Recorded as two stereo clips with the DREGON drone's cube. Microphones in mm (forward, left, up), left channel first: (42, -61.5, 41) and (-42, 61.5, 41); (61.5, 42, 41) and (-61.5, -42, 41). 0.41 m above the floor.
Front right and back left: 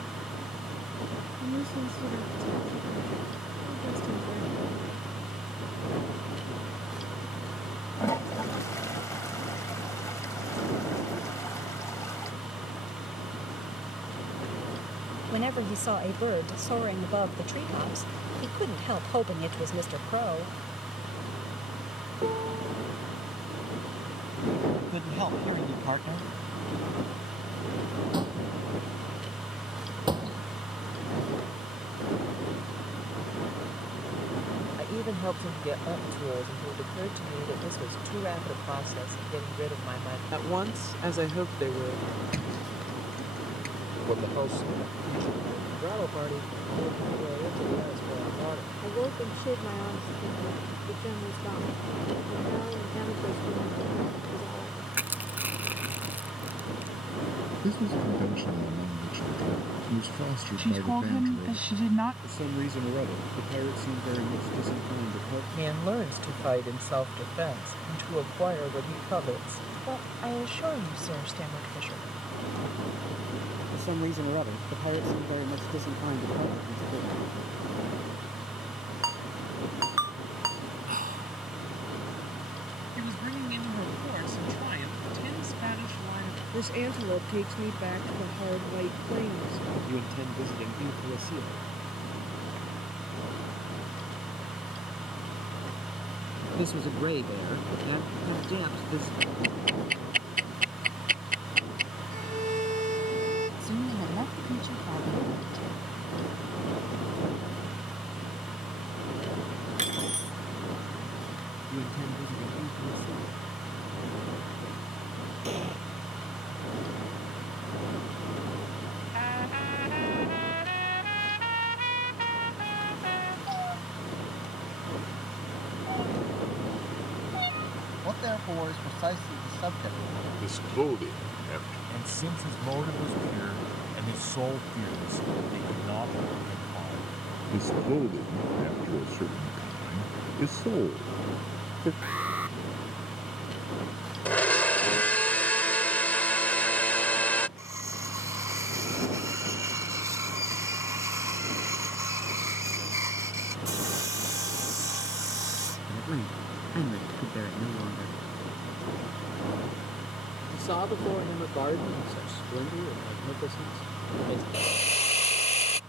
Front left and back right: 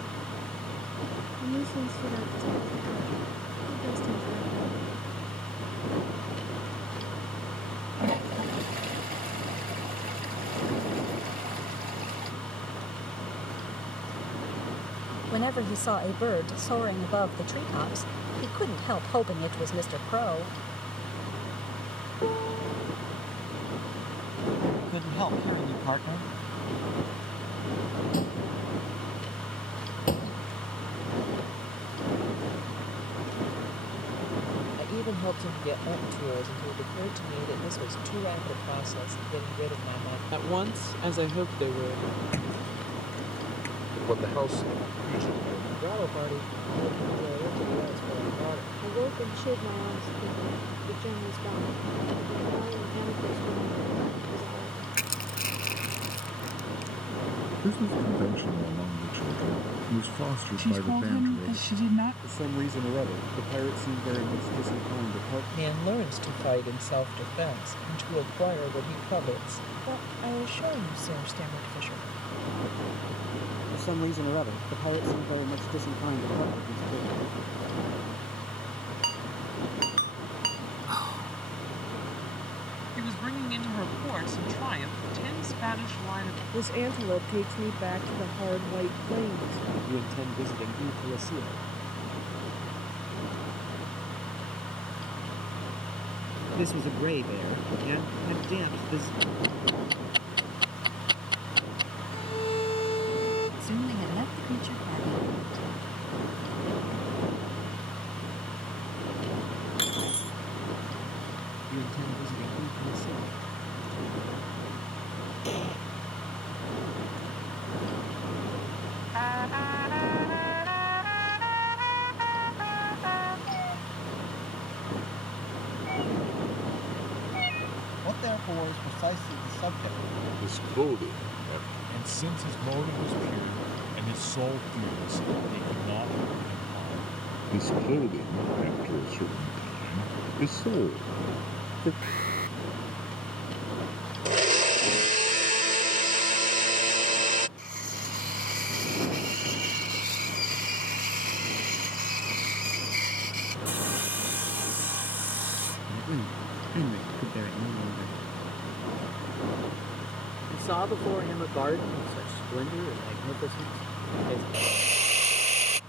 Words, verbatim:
Any sensory activity just enjoy. Whenever he saw a bird soaring above the treetops, he couldn't help hoping it was Mister Crow. Couldn't help hearing you, partner. I even helped him get up tears until it occurred to me that this was too rapid a process of getting rid of my mother. At once, as I hoped they would. When the house bridal party, I woke up to the lights for our daughter. I woke and chewed my arms quickly. The sun was gone. The valley and chemicals were This was conventional among the children. He was fostered by the family. But she did not. For some reason or other, the pirate seemed very much disinclined to help. Man learns to fight in self-defense and to acquire what he covets. But I assure you, sir, stammered Fisher. For some reason or other, the pirate seemed very much disinclined to help with his business. He was bringing into her force in triumph ten Spanish line. This antelope takes me back to the hard white plains. You intend visiting Eucalyptus. This was a gray bear, and had damped this. Soon he had left the creature cabin. You intend visiting Eucalyptus. What therefore is precisely the subject? This clothing, and since his motive was pure and his soul fearless, he could not hold him high. His clothing, after a certain time, is soul. He saw before him a garden of such splendor and magnificence.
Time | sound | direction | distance
1.4 | a woman speaking | 140° left | ?
8.0 | a toilet flushing | 125° right | ?
15.3 | a woman speaking | 90° left | ?
22.2 | a piano | 80° left | ?
24.8 | a man speaking | 85° left | ?
28.1 | a door slam | 65° left | ?
34.8 | a woman speaking | 50° left | ?
40.3 | a woman speaking | 170° right | ?
42.3 | a thud | 110° left | ?
44.0 | a man speaking | 130° left | ?
45.7 | a man speaking | 175° left | ?
48.8 | a woman speaking | 125° right | ?
54.9 | crushing | 45° left | ?
57.6 | a man speaking | 140° left | ?
60.6 | a woman speaking | 155° right | ?
62.2 | a man speaking | 140° left | ?
65.5 | a woman speaking | 50° left | ?
69.8 | a woman speaking | 150° right | ?
73.7 | a man speaking | 85° left | ?
79.0 | a ringtone | 165° right | ?
80.9 | whispering | 150° left | ?
83.0 | a woman speaking | 120° left | ?
86.5 | a woman speaking | 140° left | ?
89.9 | a man speaking | 140° left | ?
96.6 | a man speaking | straight behind | ?
99.2 | ticking | 155° left | ?
102.1 | a violin | 85° left | ?
103.6 | a woman speaking | 175° right | ?
109.8 | cutlery clinking | 85° left | ?
111.7 | a man speaking | 50° left | ?
115.5 | an explosion | 80° left | ?
119.1 | a trumpet | 145° left | ?
123.5 | a cat meowing | 65° left | ?
128.0 | a man speaking | 65° left | ?
130.4 | a man speaking | 140° right | ?
131.9 | a man speaking | 160° right | ?
137.5 | a man speaking | 55° left | ?
142.0 | an alarm | 155° right | ?
144.2 | a blender | 130° right | ?
147.6 | cutlery clinking | 165° right | ?
153.7 | sawing | 155° left | ?
155.9 | a man speaking | 135° right | ?
160.5 | a man speaking | 35° right | ?
164.5 | a hiss | 100° right | ?